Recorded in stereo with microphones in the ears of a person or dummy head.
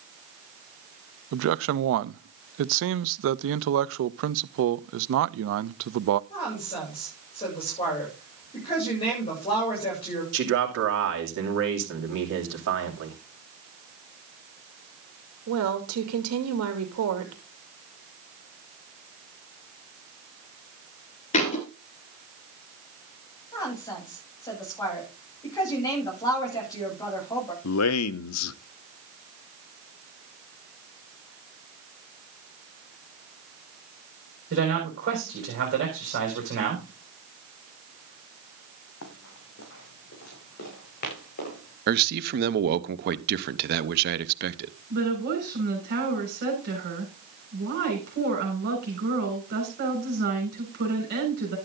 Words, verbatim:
Objection one. It seems that the intellectual principle is not united to the body. Nonsense, said the squire. Because you named the flowers after your... She dropped her eyes, then raised them to meet his defiantly. Well, to continue my report... Nonsense, said the squire. Because you named the flowers after your brother Hobart. Lanes. Did I not request you to have that exercise written out? I received from them a welcome quite different to that which I had expected. But a voice from the tower said to her, "Why, poor unlucky girl, dost thou design to put an end to the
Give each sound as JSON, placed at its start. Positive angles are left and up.
{"t": 1.3, "sound": "a man speaking", "side_deg": -70, "distance_m": 0.6}
{"t": 6.3, "sound": "a woman speaking", "side_deg": 30, "distance_m": 7.5}
{"t": 10.3, "sound": "a man speaking", "side_deg": -65, "distance_m": 3.0}
{"t": 15.5, "sound": "a woman speaking", "side_deg": -85, "distance_m": 2.5}
{"t": 21.3, "sound": "a thud", "side_deg": 35, "distance_m": 3.5}
{"t": 23.5, "sound": "a woman speaking", "side_deg": 20, "distance_m": 8.0}
{"t": 27.6, "sound": "a man speaking", "side_deg": 80, "distance_m": 0.7}
{"t": 34.5, "sound": "a man speaking", "side_deg": -50, "distance_m": 5.0}
{"t": 39.0, "sound": "running footsteps", "side_deg": 55, "distance_m": 3.5}
{"t": 41.9, "sound": "a man speaking", "side_deg": -45, "distance_m": 0.7}
{"t": 44.9, "sound": "a woman speaking", "side_deg": -50, "distance_m": 6.5}